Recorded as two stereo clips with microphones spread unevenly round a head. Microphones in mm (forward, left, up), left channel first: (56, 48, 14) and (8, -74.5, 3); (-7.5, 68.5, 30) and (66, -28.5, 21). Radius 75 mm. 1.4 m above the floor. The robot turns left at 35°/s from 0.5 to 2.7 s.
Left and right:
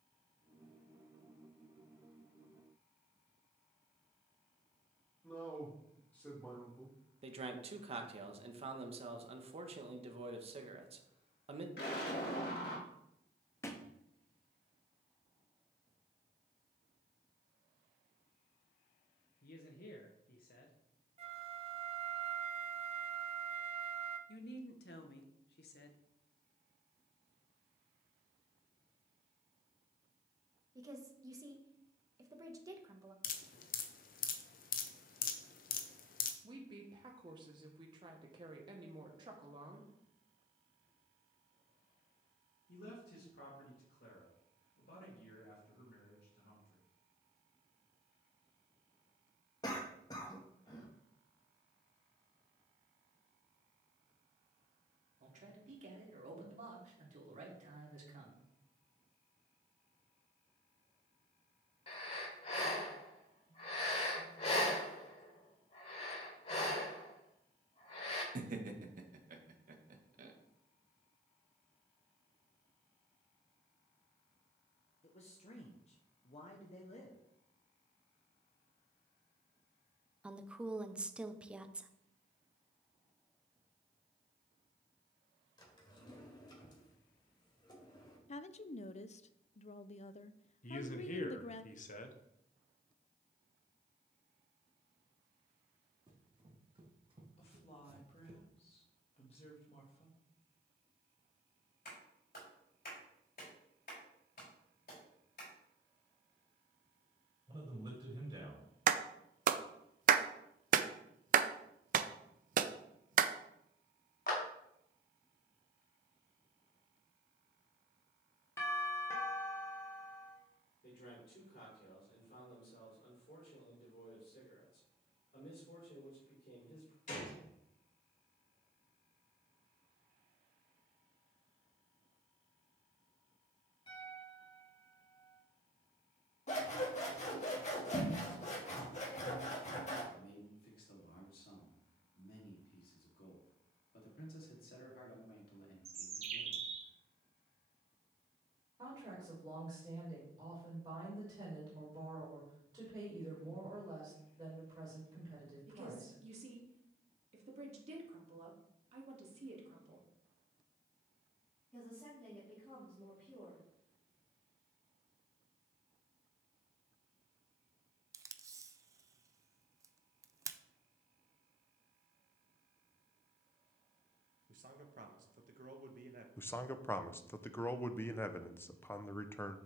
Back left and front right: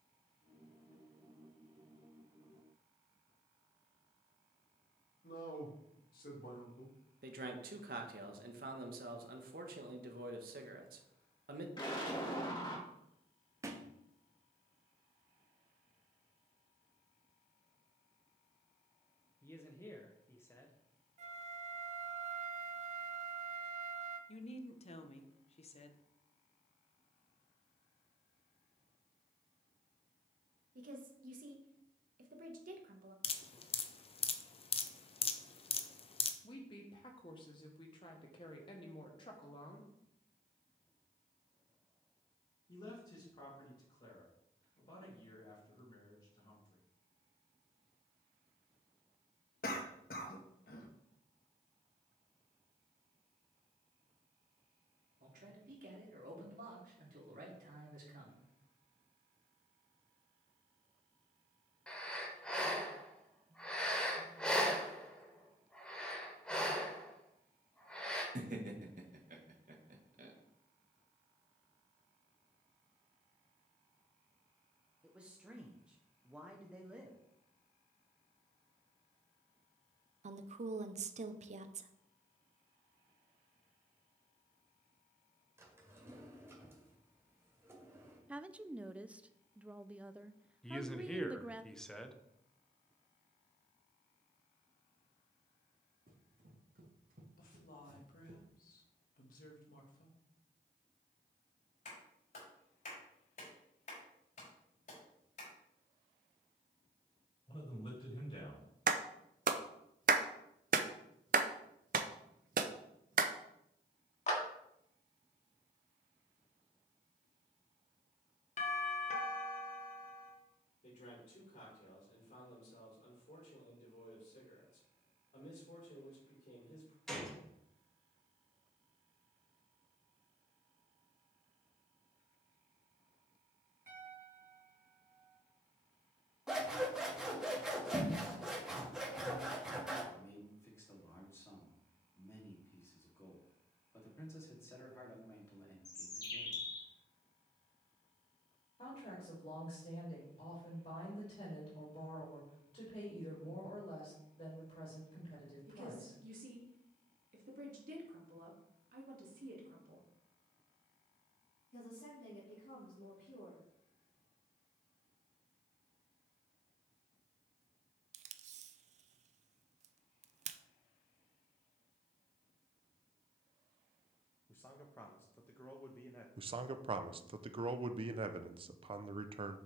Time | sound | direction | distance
5.2 | a man speaking | 150° left | 2 m
7.2 | a man speaking | 70° right | 1.2 m
11.8 | an explosion | 75° left | 2 m
13.6 | a thud | 10° left | 0.9 m
19.4 | a man speaking | 55° left | 0.9 m
21.2 | a flute | 75° right | 0.8 m
24.3 | a woman speaking | 90° left | 0.9 m
30.8 | a woman speaking | 45° right | 1.4 m
33.2 | dripping | 90° left | 0.8 m
36.4 | a woman speaking | 175° right | 1.2 m
42.7 | a man speaking | 80° left | 3 m
49.6 | a cough | 135° left | 1.4 m
55.2 | a man speaking | 85° right | 3 m
61.9 | breathing | 50° left | 1.5 m
68.3 | laughter | 90° right | 1.4 m
75.0 | a man speaking | 30° left | 0.9 m
80.2 | a woman speaking | 30° right | 0.8 m
85.6 | a drawer | 20° left | 2.0 m
88.3 | a woman speaking | 30° left | 0.5 m
90.6 | a man speaking | 40° left | 1.0 m
96.1 | running footsteps | 60° right | 3 m
97.4 | a woman speaking | 125° left | 1.7 m
101.8 | a clap | 105° left | 5 m
107.5 | a man speaking | 175° right | 5 m
108.9 | a clap | 90° right | 0.6 m
114.3 | a clap | 105° left | 2.0 m
118.6 | a doorbell | 140° left | 1.4 m
120.8 | a man speaking | 105° left | 4 m
127.1 | a gunshot | 40° left | 3 m
133.9 | a piano | 15° left | 3.5 m
136.5 | scissors | 35° left | 1.8 m
140.1 | a man speaking | 60° left | 3 m
145.8 | a bird | 165° right | 0.7 m
148.8 | a woman speaking | straight behind | 4.5 m
155.7 | a woman speaking | 75° right | 2.5 m
161.7 | a woman speaking | 150° left | 3.5 m
168.1 | tape being pulled | 50° right | 0.6 m
174.5 | a man speaking | 155° right | 1.1 m
176.4 | a man speaking | 5° right | 0.7 m